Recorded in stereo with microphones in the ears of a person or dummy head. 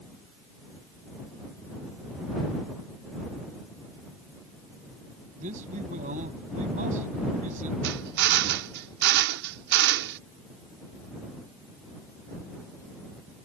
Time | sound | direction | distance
5.4 | a man speaking | 40° right (ahead or behind) | ?
7.8 | a drill | 60° right (ahead or behind) | ?